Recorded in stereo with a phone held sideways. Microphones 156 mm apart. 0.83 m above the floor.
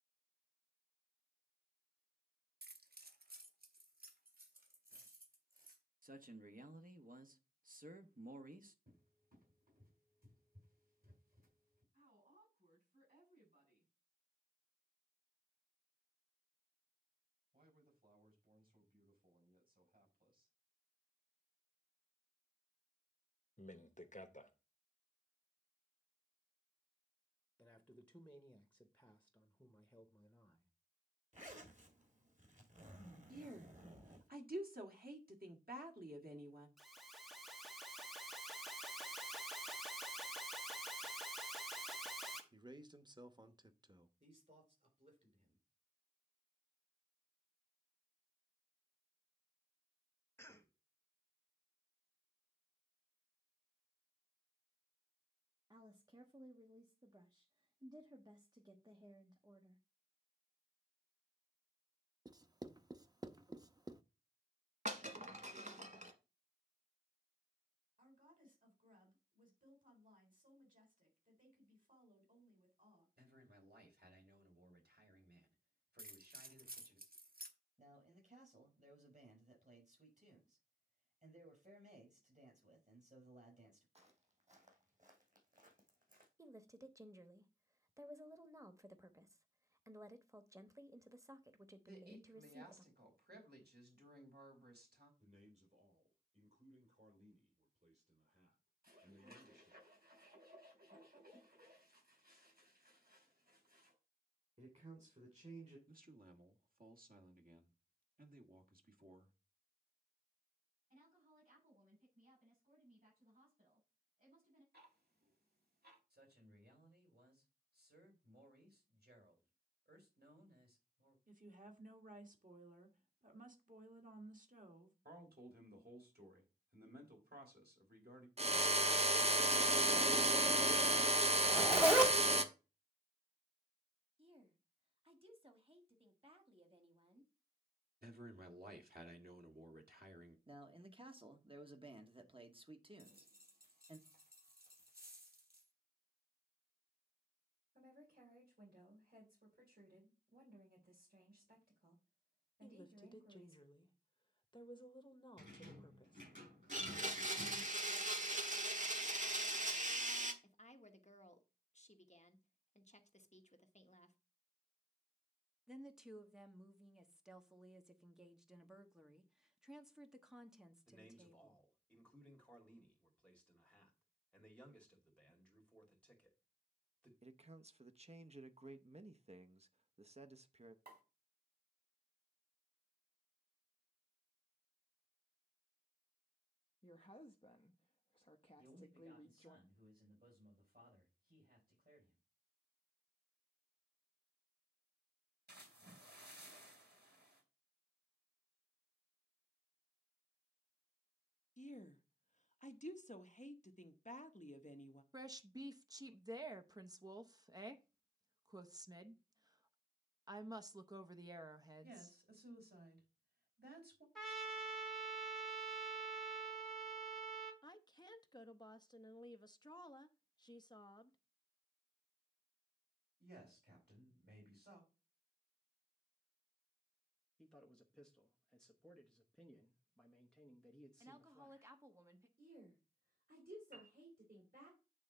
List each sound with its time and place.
2.6 s keys jangling: 75° right (ahead or behind), 0.6 m; by 5.8 s 65° right (ahead or behind), 3 m
6.0 s a man speaking: 55° right (ahead or behind), 1.0 m
8.9 s a cupboard door: 65° right (ahead or behind), 3 m
11.9 s a woman speaking: 60° right (ahead or behind), 6.5 m
17.5 s a man speaking: 60° right (ahead or behind), 6 m
23.6 s a man speaking: 50° left (ahead or behind), 0.9 m
27.6 s a man speaking: 10° left (ahead or behind), 0.9 m
31.3 s a zipper: 50° right (ahead or behind), 1.8 m
33.3 s a woman speaking: 65° right (ahead or behind), 1.9 m
36.8 s an alarm: centre (ahead or behind), 1.2 m
42.5 s a man speaking: 25° right (ahead or behind), 0.8 m
44.2 s a man speaking: 45° right (ahead or behind), 4 m
50.4 s a cough: 15° left (ahead or behind), 0.9 m
55.7 s a woman speaking: 25° right (ahead or behind), 1.1 m
62.2 s writing: 25° right (ahead or behind), 0.5 m
64.8 s breaking glass: 50° right (ahead or behind), 1.3 m
68.0 s a woman speaking: 55° right (ahead or behind), 4 m
73.2 s a man speaking: 80° right, 3.5 m
76.0 s keys jangling: 65° right (ahead or behind), 1.0 m
77.8 s a man speaking: 50° right (ahead or behind), 5.5 m
84.0 s footsteps: 40° right (ahead or behind), 2 m; by 86.3 s 60° right (ahead or behind), 3.5 m
86.4 s a woman speaking: 20° right (ahead or behind), 0.9 m
91.8 s a woman speaking: 75° right (ahead or behind), 3 m
95.2 s a man speaking: 45° right (ahead or behind), 4 m
98.8 s dishes clattering: 65° right (ahead or behind), 3.5 m
104.6 s a man speaking: 45° right (ahead or behind), 2.5 m
105.9 s a man speaking: 60° right (ahead or behind), 1.4 m
110.9 s a woman speaking: 60° right (ahead or behind), 6 m
114.7 s ticking: 70° right (ahead or behind), 2.5 m
116.1 s a man speaking: 80° right, 4 m
121.3 s a woman speaking: 55° right (ahead or behind), 1.8 m
125.0 s a man speaking: 75° right (ahead or behind), 3 m
128.4 s a drill: 40° right (ahead or behind), 0.9 m
131.4 s a zipper: 5° right (ahead or behind), 2.5 m
134.2 s a woman speaking: 35° right (ahead or behind), 1.6 m
138.0 s a man speaking: 65° right (ahead or behind), 1.7 m
140.5 s a man speaking: 35° right (ahead or behind), 1.1 m
143.0 s a dropped coin: 70° right (ahead or behind), 3.5 m
147.8 s a woman speaking: 85° right, 3 m
152.6 s a woman speaking: 30° left (ahead or behind), 1.0 m
155.4 s a rattle: 55° right (ahead or behind), 5.5 m
156.7 s a blender: 50° right (ahead or behind), 1.1 m
160.4 s a woman speaking: 45° left (ahead or behind), 0.9 m
165.7 s a woman speaking: 5° right (ahead or behind), 1.1 m
170.9 s a man speaking: 10° left (ahead or behind), 2.5 m
177.2 s a man speaking: 40° right (ahead or behind), 0.6 m
180.8 s a pop: 75° right (ahead or behind), 2.5 m
186.8 s a woman speaking: 35° left (ahead or behind), 0.6 m
188.6 s a man speaking: 65° right (ahead or behind), 5.5 m
195.5 s a splash: 85° right, 4.5 m
201.6 s a woman speaking: 50° left (ahead or behind), 0.8 m
205.1 s a woman speaking: 20° right (ahead or behind), 0.8 m
211.8 s a woman speaking: 80° right, 4 m
214.2 s a trumpet: 5° left (ahead or behind), 2.0 m
217.6 s a woman speaking: 25° left (ahead or behind), 0.7 m
223.2 s a man speaking: 85° right, 4.5 m
227.4 s a man speaking: 5° left (ahead or behind), 1.0 m
231.0 s a woman speaking: 15° right (ahead or behind), 1.2 m
232.4 s a woman speaking: 70° right (ahead or behind), 3 m
233.7 s a piano: 75° right (ahead or behind), 5.5 m